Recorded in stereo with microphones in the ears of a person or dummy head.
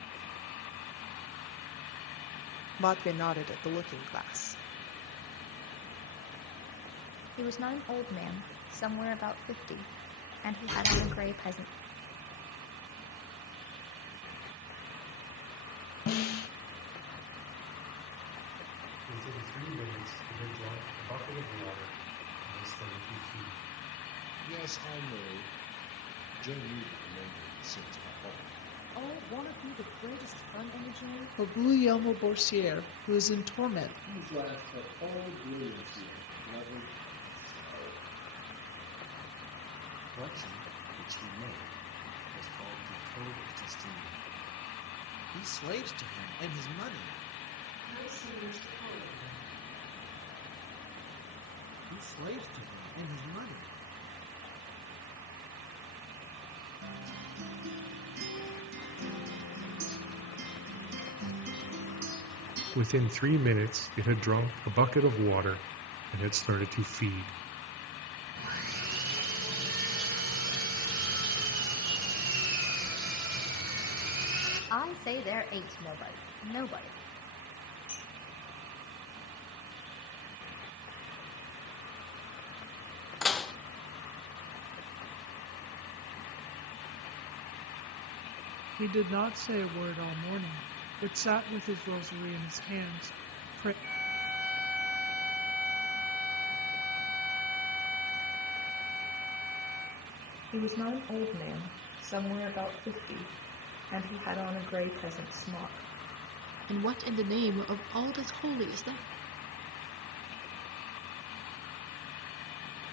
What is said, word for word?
Matvey nodded at the looking-glass. He was not an old man, somewhere about fifty, and he had on a gray peasant. Within three minutes, they had drunk a bucket of water and was starting to feed. Yes, I know. Joe needed remembering since my home. Oh, won't it be the greatest fun, Imogen? For Guglielmo Borsier, who is in torment. He's laughed at all brilliancy, lovely and sorrow. Watson, which he made, has fallen to cold esteem. He slaves to him and his money. I see Mister Collins. He slaves to him and his money. Within three minutes, it had drunk a bucket of water and had started to feed. I say there ain't nobody. Nobody. He did not say a word all morning, but sat with his rosary in his hands, praying. He was not an old man, somewhere about fifty, and he had on a gray peasant smock. And what in the name of all that's holy is that?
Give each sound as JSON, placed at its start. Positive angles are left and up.
{"t": 2.8, "sound": "a woman speaking", "side_deg": 55, "distance_m": 0.7}
{"t": 7.4, "sound": "a woman speaking", "side_deg": 60, "distance_m": 1.1}
{"t": 10.7, "sound": "a door slam", "side_deg": -40, "distance_m": 9.0}
{"t": 16.1, "sound": "a snare drum", "side_deg": 50, "distance_m": 0.8}
{"t": 19.1, "sound": "a man speaking", "side_deg": -20, "distance_m": 6.5}
{"t": 24.5, "sound": "a man speaking", "side_deg": 25, "distance_m": 2.0}
{"t": 28.9, "sound": "a woman speaking", "side_deg": 35, "distance_m": 2.0}
{"t": 31.4, "sound": "a woman speaking", "side_deg": 75, "distance_m": 1.1}
{"t": 34.1, "sound": "a man speaking", "side_deg": -35, "distance_m": 4.0}
{"t": 40.1, "sound": "a man speaking", "side_deg": -20, "distance_m": 3.0}
{"t": 45.3, "sound": "a man speaking", "side_deg": 60, "distance_m": 1.5}
{"t": 47.8, "sound": "a woman speaking", "side_deg": -70, "distance_m": 5.5}
{"t": 51.9, "sound": "a man speaking", "side_deg": -60, "distance_m": 1.4}
{"t": 56.8, "sound": "a guitar", "side_deg": -55, "distance_m": 3.5}
{"t": 62.8, "sound": "a man speaking", "side_deg": -55, "distance_m": 0.7}
{"t": 68.3, "sound": "sawing", "side_deg": -55, "distance_m": 4.5}
{"t": 74.7, "sound": "a woman speaking", "side_deg": 20, "distance_m": 1.5}
{"t": 77.9, "sound": "a clink", "side_deg": -5, "distance_m": 8.5}
{"t": 83.2, "sound": "dishes clattering", "side_deg": 0, "distance_m": 0.9}
{"t": 88.8, "sound": "a woman speaking", "side_deg": -50, "distance_m": 0.6}
{"t": 93.8, "sound": "a violin", "side_deg": -5, "distance_m": 4.0}
{"t": 100.5, "sound": "a woman speaking", "side_deg": -15, "distance_m": 3.0}
{"t": 106.7, "sound": "a woman speaking", "side_deg": -60, "distance_m": 0.7}